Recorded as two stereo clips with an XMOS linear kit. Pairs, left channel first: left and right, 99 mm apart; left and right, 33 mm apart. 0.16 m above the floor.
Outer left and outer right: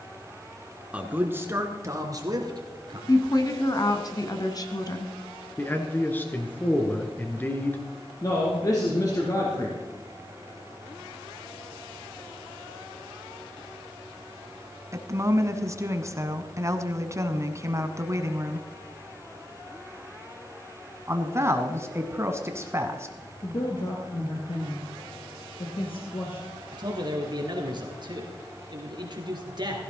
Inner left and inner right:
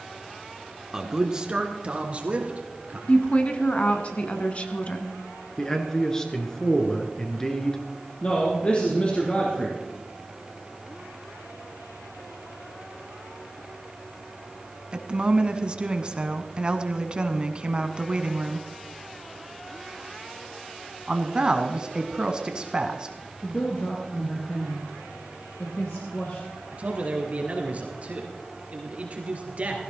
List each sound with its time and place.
0.9 s a man speaking: 15° right (ahead or behind), 1.9 m; by 3.0 s 50° right (ahead or behind), 3 m
3.1 s a woman speaking: 40° left (ahead or behind), 1.6 m
5.6 s a man speaking: 20° left (ahead or behind), 2.5 m
8.2 s a man speaking: 40° left (ahead or behind), 2.5 m
14.9 s a woman speaking: 30° right (ahead or behind), 1.1 m
21.1 s a man speaking: 30° right (ahead or behind), 1.1 m
23.4 s a woman speaking: 60° left (ahead or behind), 2.5 m
26.7 s a man speaking: 50° right (ahead or behind), 3 m